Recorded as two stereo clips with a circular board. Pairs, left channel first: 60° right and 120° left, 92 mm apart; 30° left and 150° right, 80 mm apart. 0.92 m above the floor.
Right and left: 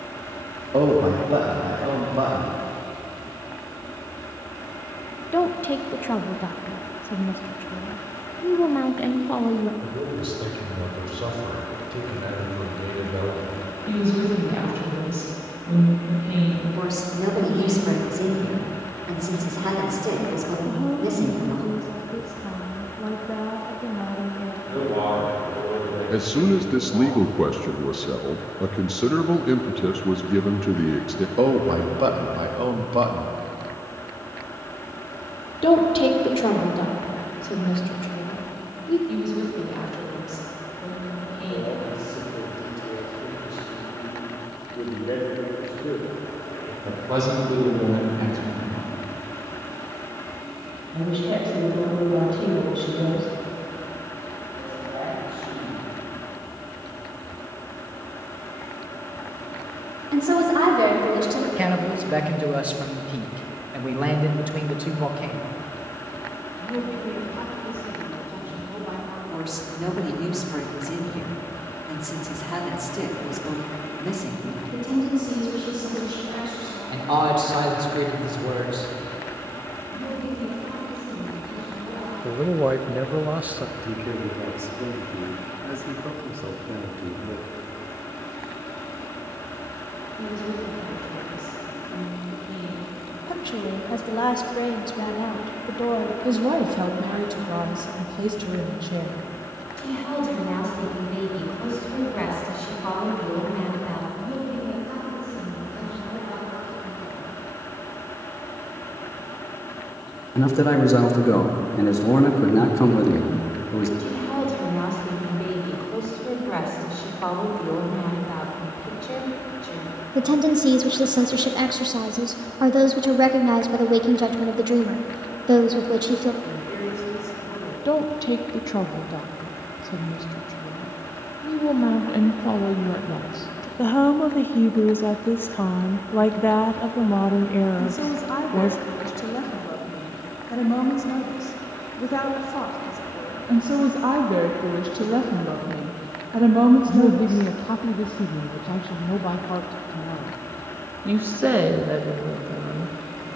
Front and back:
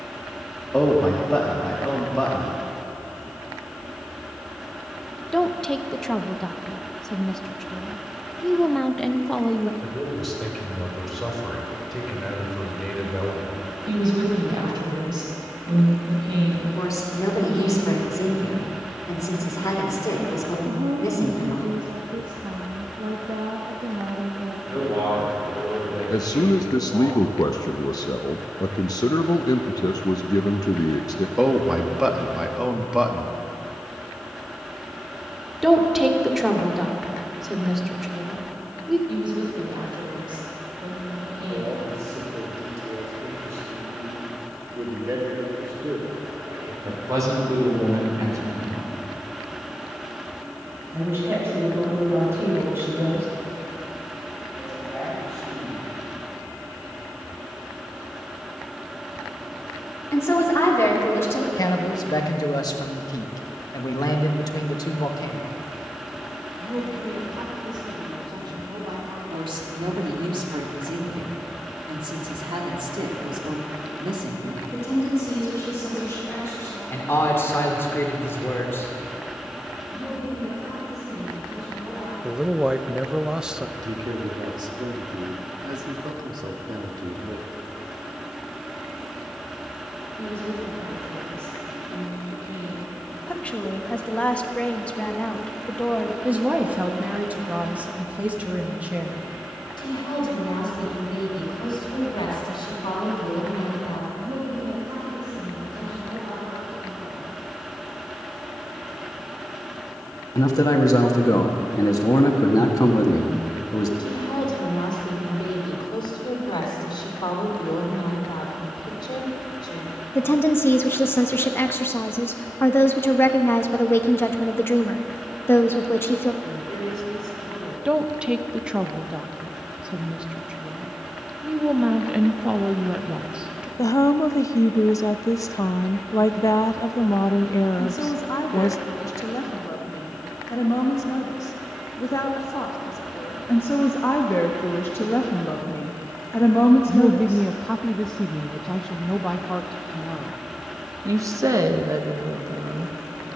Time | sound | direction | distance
0.7 | a man speaking | 105° left | 1.2 m
5.3 | a woman speaking | 50° right | 0.7 m
9.8 | a man speaking | 120° left | 3 m
13.9 | a woman speaking | 175° right | 4.5 m
16.8 | a woman speaking | 75° left | 3 m
20.6 | a woman speaking | 145° right | 1.0 m
24.7 | a man speaking | 160° left | 6 m
26.1 | a man speaking | 35° left | 0.6 m
31.4 | a man speaking | 130° left | 1.2 m
35.6 | a woman speaking | 65° right | 1.8 m
39.1 | a woman speaking | 155° right | 4.5 m
41.5 | a man speaking | 100° right | 2 m
46.9 | a man speaking | 165° left | 3.5 m
50.9 | a woman speaking | 150° left | 5.5 m
54.6 | a man speaking | 120° left | 6.5 m
60.1 | a woman speaking | 85° left | 2 m
61.6 | a man speaking | 45° left | 1.2 m
66.6 | a woman speaking | 175° right | 2.5 m
69.3 | a woman speaking | 150° right | 1.8 m
74.7 | a woman speaking | 105° left | 4.5 m
76.9 | a man speaking | 90° left | 2 m
79.9 | a woman speaking | 125° left | 6.5 m
82.2 | a man speaking | 155° left | 0.5 m
83.8 | a man speaking | straight behind | 1.5 m
90.2 | a woman speaking | 155° left | 1.8 m
93.3 | a woman speaking | 45° right | 1.2 m
96.2 | a woman speaking | 140° left | 1.3 m
99.8 | a woman speaking | 20° left | 3.5 m
104.2 | a woman speaking | straight behind | 3.5 m
110.3 | a man speaking | 5° right | 1.3 m
114.0 | a woman speaking | 20° left | 3 m
120.2 | a woman speaking | 85° left | 0.9 m
126.4 | a woman speaking | straight ahead | 2.5 m
127.8 | a woman speaking | 75° right | 0.8 m
133.8 | a woman speaking | straight ahead | 0.6 m
137.8 | a woman speaking | 10° right | 1.6 m
143.5 | a woman speaking | 90° left | 0.8 m
146.9 | a woman speaking | 55° right | 0.5 m
151.1 | a woman speaking | straight behind | 1.0 m